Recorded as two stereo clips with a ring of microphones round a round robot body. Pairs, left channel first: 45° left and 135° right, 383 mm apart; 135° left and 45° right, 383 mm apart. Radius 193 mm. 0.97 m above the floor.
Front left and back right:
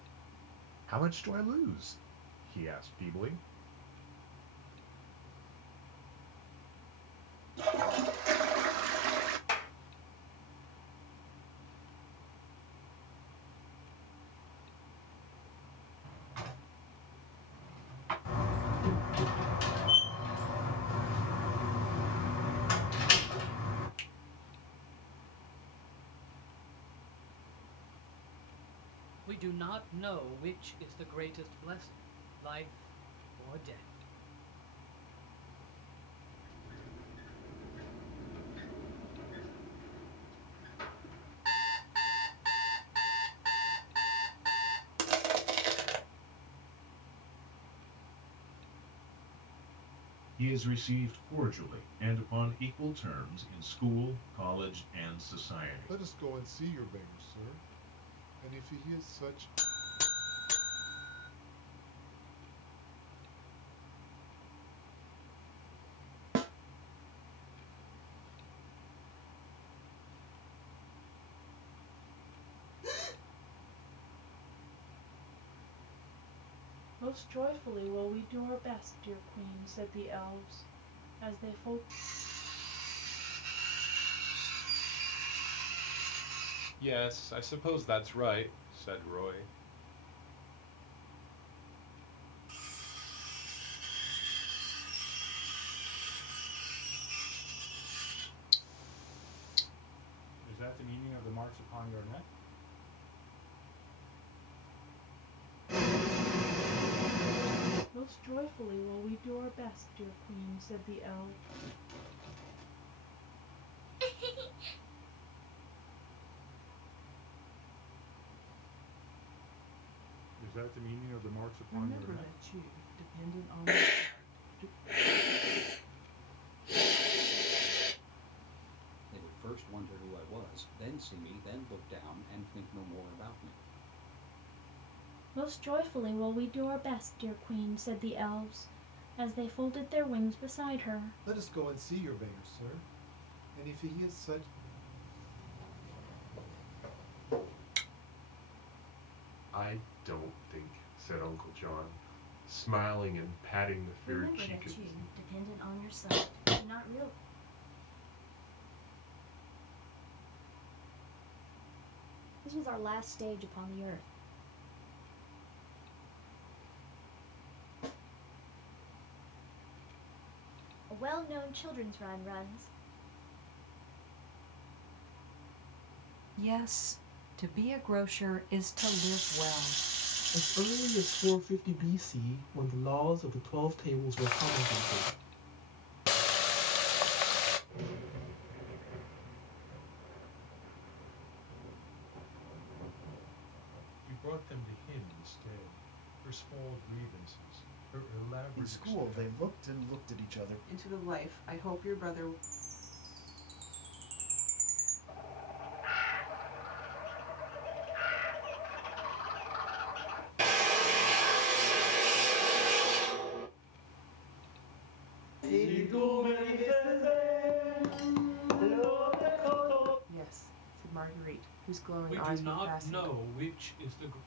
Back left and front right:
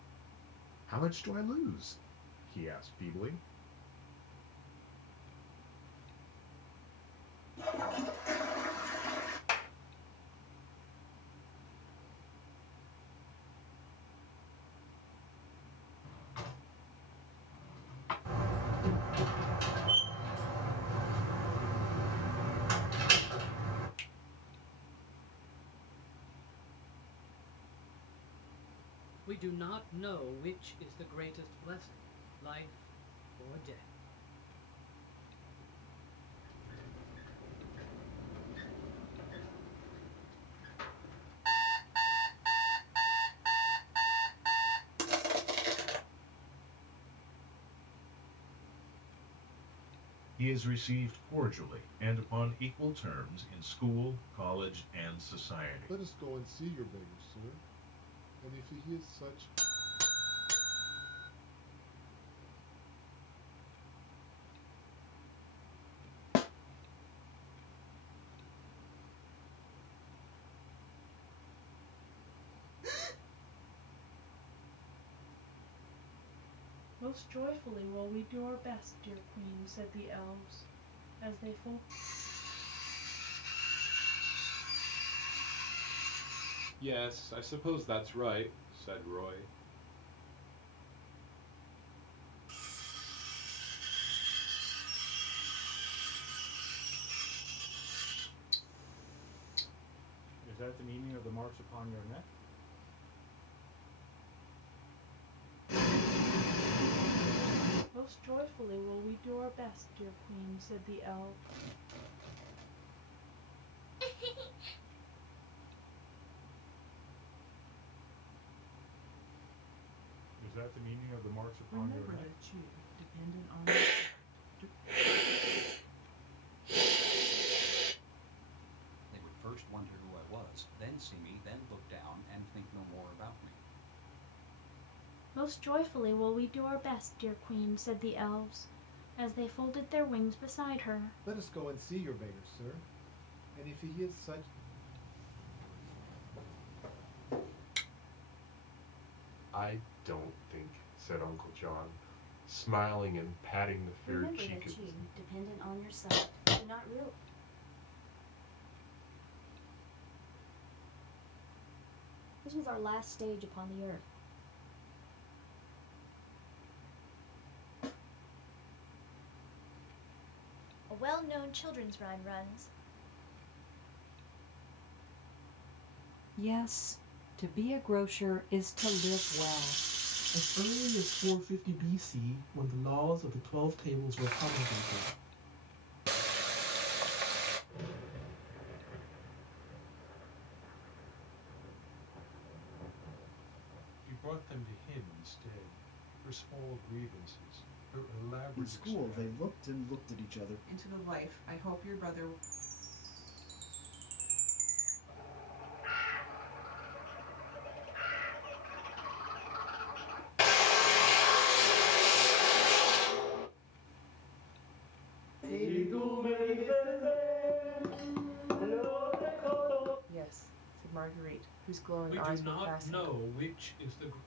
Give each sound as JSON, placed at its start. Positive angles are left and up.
{"t": 0.9, "sound": "a man speaking", "azimuth_deg": -160, "distance_m": 0.6}
{"t": 7.6, "sound": "a toilet flushing", "azimuth_deg": -140, "distance_m": 0.5}
{"t": 9.5, "sound": "a clap", "azimuth_deg": 110, "distance_m": 0.8}
{"t": 16.0, "sound": "a drawer", "azimuth_deg": -175, "distance_m": 1.9}
{"t": 18.2, "sound": "a door slam", "azimuth_deg": 5, "distance_m": 1.4}
{"t": 24.0, "sound": "a finger snap", "azimuth_deg": 75, "distance_m": 1.3}
{"t": 29.3, "sound": "a man speaking", "azimuth_deg": -165, "distance_m": 0.7}
{"t": 36.2, "sound": "a sliding door", "azimuth_deg": 125, "distance_m": 1.0}
{"t": 41.5, "sound": "an alarm clock", "azimuth_deg": -80, "distance_m": 1.7}
{"t": 45.0, "sound": "crushing", "azimuth_deg": -110, "distance_m": 0.9}
{"t": 50.4, "sound": "a man speaking", "azimuth_deg": -85, "distance_m": 1.9}
{"t": 55.9, "sound": "a man speaking", "azimuth_deg": -120, "distance_m": 0.7}
{"t": 59.6, "sound": "a buzzer", "azimuth_deg": -10, "distance_m": 0.8}
{"t": 66.3, "sound": "a snare drum", "azimuth_deg": 165, "distance_m": 0.5}
{"t": 72.8, "sound": "a gasp", "azimuth_deg": -15, "distance_m": 0.5}
{"t": 77.0, "sound": "a woman speaking", "azimuth_deg": -110, "distance_m": 1.6}
{"t": 81.9, "sound": "cutlery clinking", "azimuth_deg": -160, "distance_m": 0.9}
{"t": 86.8, "sound": "a man speaking", "azimuth_deg": 35, "distance_m": 0.9}
{"t": 92.5, "sound": "cutlery clinking", "azimuth_deg": -65, "distance_m": 0.9}
{"t": 98.5, "sound": "ticking", "azimuth_deg": 50, "distance_m": 0.6}
{"t": 100.4, "sound": "a man speaking", "azimuth_deg": 50, "distance_m": 0.9}
{"t": 105.7, "sound": "boiling", "azimuth_deg": 135, "distance_m": 0.8}
{"t": 107.9, "sound": "a woman speaking", "azimuth_deg": -20, "distance_m": 1.0}
{"t": 111.5, "sound": "tearing paper", "azimuth_deg": -45, "distance_m": 0.9}
{"t": 114.0, "sound": "a giggle", "azimuth_deg": -145, "distance_m": 0.9}
{"t": 120.4, "sound": "a man speaking", "azimuth_deg": -75, "distance_m": 0.6}
{"t": 121.7, "sound": "a woman speaking", "azimuth_deg": -80, "distance_m": 0.9}
{"t": 123.7, "sound": "a hiss", "azimuth_deg": -15, "distance_m": 0.9}
{"t": 129.1, "sound": "a man speaking", "azimuth_deg": -60, "distance_m": 1.0}
{"t": 135.3, "sound": "a woman speaking", "azimuth_deg": 155, "distance_m": 0.9}
{"t": 141.3, "sound": "a man speaking", "azimuth_deg": -130, "distance_m": 1.0}
{"t": 144.6, "sound": "footsteps", "azimuth_deg": -85, "distance_m": 1.6}
{"t": 147.8, "sound": "chewing", "azimuth_deg": -135, "distance_m": 0.8}
{"t": 149.5, "sound": "a man speaking", "azimuth_deg": 95, "distance_m": 1.5}
{"t": 154.1, "sound": "a woman speaking", "azimuth_deg": -85, "distance_m": 1.7}
{"t": 156.1, "sound": "writing", "azimuth_deg": 140, "distance_m": 0.9}
{"t": 162.4, "sound": "a woman speaking", "azimuth_deg": -95, "distance_m": 0.7}
{"t": 167.8, "sound": "a snare drum", "azimuth_deg": 105, "distance_m": 1.5}
{"t": 170.9, "sound": "a woman speaking", "azimuth_deg": 140, "distance_m": 0.7}
{"t": 176.4, "sound": "a woman speaking", "azimuth_deg": -150, "distance_m": 0.9}
{"t": 178.8, "sound": "a running tap", "azimuth_deg": -95, "distance_m": 1.1}
{"t": 180.3, "sound": "a woman speaking", "azimuth_deg": 5, "distance_m": 1.7}
{"t": 184.2, "sound": "a running tap", "azimuth_deg": 20, "distance_m": 0.5}
{"t": 187.7, "sound": "a crack", "azimuth_deg": -135, "distance_m": 1.3}
{"t": 194.1, "sound": "a man speaking", "azimuth_deg": 105, "distance_m": 1.5}
{"t": 198.6, "sound": "a man speaking", "azimuth_deg": -150, "distance_m": 1.0}
{"t": 200.7, "sound": "a woman speaking", "azimuth_deg": 10, "distance_m": 1.7}
{"t": 202.4, "sound": "a chime", "azimuth_deg": -80, "distance_m": 0.6}
{"t": 205.1, "sound": "a bird", "azimuth_deg": 65, "distance_m": 0.9}
{"t": 210.4, "sound": "a drill", "azimuth_deg": 155, "distance_m": 0.6}
{"t": 215.4, "sound": "laughter", "azimuth_deg": 50, "distance_m": 0.6}
{"t": 220.1, "sound": "a woman speaking", "azimuth_deg": -85, "distance_m": 0.8}
{"t": 222.1, "sound": "a man speaking", "azimuth_deg": -170, "distance_m": 1.7}